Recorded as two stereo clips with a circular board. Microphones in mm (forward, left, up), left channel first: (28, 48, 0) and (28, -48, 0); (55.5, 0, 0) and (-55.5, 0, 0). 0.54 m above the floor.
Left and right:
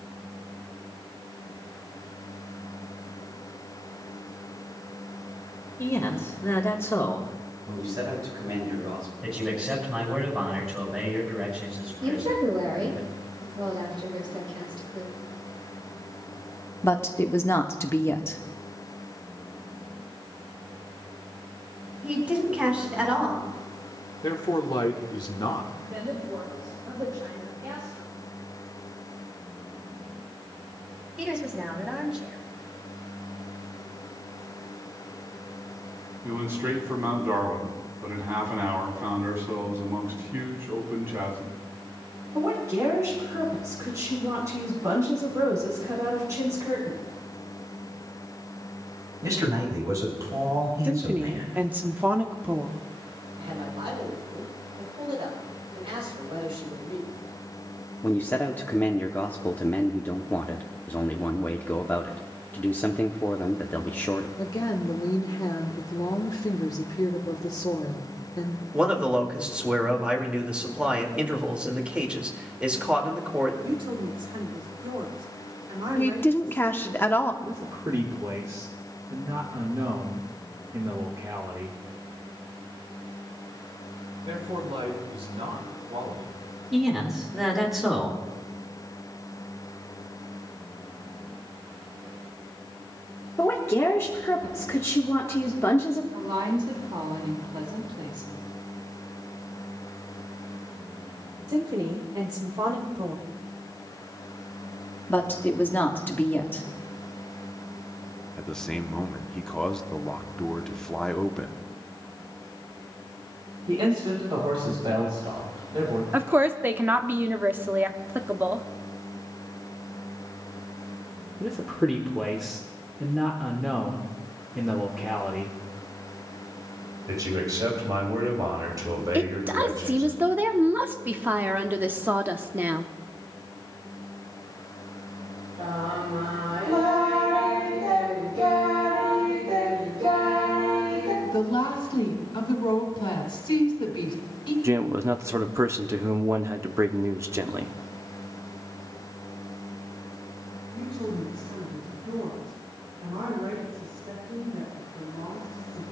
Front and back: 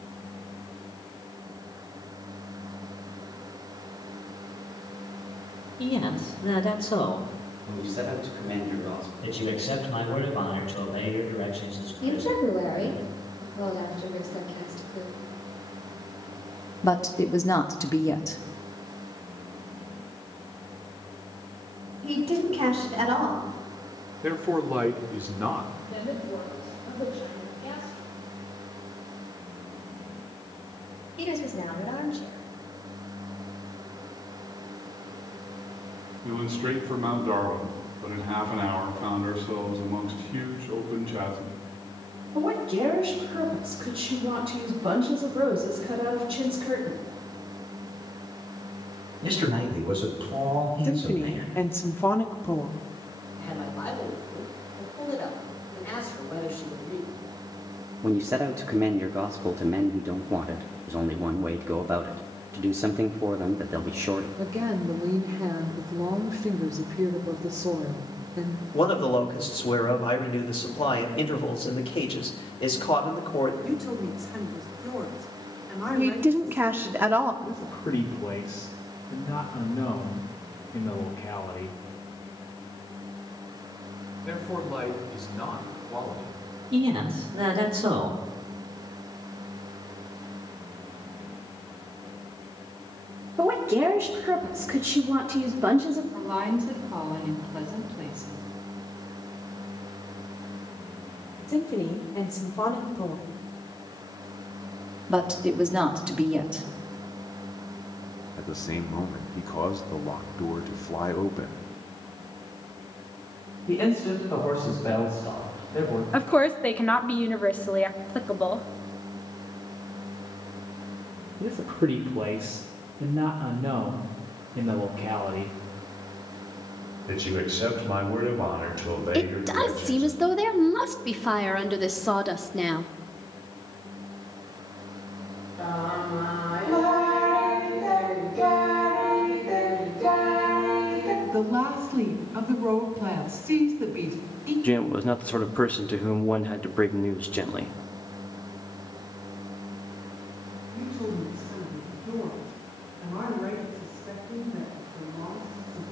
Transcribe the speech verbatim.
Yes, tha that's so. That you accept my word of honor to obey your directions as president. But it was not to be yet. He didn't cash it at all. Therefore, light is not. Peters was now in an armchair. We went straight for Mount Darwin, but in half an hour found ourselves amongst huge open chasms. For what garish purpose could she want to use bunches of roses cut out of chintz curtain? Mister Knightley was a tall, handsome Symphony man. And symphonic poem. I had my Bible with me. I pulled it up and asked her whether she would read. When you set out to commend your gospel to men who don't want it, there's only one way to go about it. To do something for them that they'll be short of. Again the lean hand with long fingers appeared above the soil. And one of the locusts whereof I renew the supply at intervals in the cages is caught in the court. You told me its honey was yours. Am I right? He didn't cash it at all. It's a pretty place, and not unknown in the locality. Therefore light is not quality. Yes, tha that's so. For what garish purpose could she want to use bunches of... Her lines had fallen in pleasant places. Symphony and symphonic poem. But it was not to be yet. At the same moment, he caused the locked door to fly open. The instant the horse's bell stopped, there were... Of course, they cannot be universally applicable. It is a pretty place, and not unknown in the locality. That you accept my word of honor to obey it your It does seem as though there must be fire under this sawdust now. The last leaf of the road plants sees the beast. Jim was not the sort of person to whom one had to break news gently. You told me son was yours. Am I right in suspecting that the long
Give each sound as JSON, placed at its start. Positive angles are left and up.
{"t": 5.8, "sound": "a man speaking", "azimuth_deg": 30, "distance_m": 1.8}
{"t": 7.7, "sound": "a man speaking", "azimuth_deg": -140, "distance_m": 6.5}
{"t": 9.2, "sound": "a man speaking", "azimuth_deg": -15, "distance_m": 6.0}
{"t": 12.0, "sound": "a woman speaking", "azimuth_deg": -50, "distance_m": 8.0}
{"t": 16.8, "sound": "a woman speaking", "azimuth_deg": 45, "distance_m": 0.8}
{"t": 22.0, "sound": "a woman speaking", "azimuth_deg": -165, "distance_m": 4.0}
{"t": 24.2, "sound": "a man speaking", "azimuth_deg": 110, "distance_m": 1.2}
{"t": 25.8, "sound": "a woman speaking", "azimuth_deg": -40, "distance_m": 4.0}
{"t": 31.2, "sound": "a woman speaking", "azimuth_deg": -10, "distance_m": 3.0}
{"t": 36.2, "sound": "a man speaking", "azimuth_deg": -150, "distance_m": 3.0}
{"t": 42.3, "sound": "a woman speaking", "azimuth_deg": -145, "distance_m": 6.5}
{"t": 49.2, "sound": "a man speaking", "azimuth_deg": -140, "distance_m": 5.0}
{"t": 50.8, "sound": "a woman speaking", "azimuth_deg": -40, "distance_m": 0.9}
{"t": 53.4, "sound": "a man speaking", "azimuth_deg": -70, "distance_m": 5.0}
{"t": 58.0, "sound": "a man speaking", "azimuth_deg": 140, "distance_m": 0.7}
{"t": 64.4, "sound": "a woman speaking", "azimuth_deg": 130, "distance_m": 1.2}
{"t": 68.7, "sound": "a man speaking", "azimuth_deg": -15, "distance_m": 1.9}
{"t": 73.6, "sound": "a woman speaking", "azimuth_deg": -90, "distance_m": 2.0}
{"t": 76.0, "sound": "a woman speaking", "azimuth_deg": 130, "distance_m": 0.8}
{"t": 77.4, "sound": "a man speaking", "azimuth_deg": -45, "distance_m": 1.4}
{"t": 84.2, "sound": "a man speaking", "azimuth_deg": -85, "distance_m": 5.0}
{"t": 86.7, "sound": "a man speaking", "azimuth_deg": -175, "distance_m": 1.7}
{"t": 93.4, "sound": "a woman speaking", "azimuth_deg": 130, "distance_m": 1.2}
{"t": 96.1, "sound": "a woman speaking", "azimuth_deg": -105, "distance_m": 1.9}
{"t": 101.5, "sound": "a woman speaking", "azimuth_deg": -50, "distance_m": 1.8}
{"t": 105.1, "sound": "a woman speaking", "azimuth_deg": 115, "distance_m": 1.3}
{"t": 108.4, "sound": "a man speaking", "azimuth_deg": 15, "distance_m": 0.8}
{"t": 113.7, "sound": "a man speaking", "azimuth_deg": -60, "distance_m": 3.5}
{"t": 116.1, "sound": "a woman speaking", "azimuth_deg": -55, "distance_m": 0.6}
{"t": 121.4, "sound": "a man speaking", "azimuth_deg": -175, "distance_m": 1.1}
{"t": 127.1, "sound": "a man speaking", "azimuth_deg": -135, "distance_m": 4.0}
{"t": 129.1, "sound": "a woman speaking", "azimuth_deg": -90, "distance_m": 0.7}
{"t": 135.6, "sound": "singing", "azimuth_deg": -90, "distance_m": 7.0}
{"t": 141.2, "sound": "a woman speaking", "azimuth_deg": 115, "distance_m": 3.5}
{"t": 144.6, "sound": "a man speaking", "azimuth_deg": -60, "distance_m": 0.7}
{"t": 150.7, "sound": "a woman speaking", "azimuth_deg": -100, "distance_m": 5.5}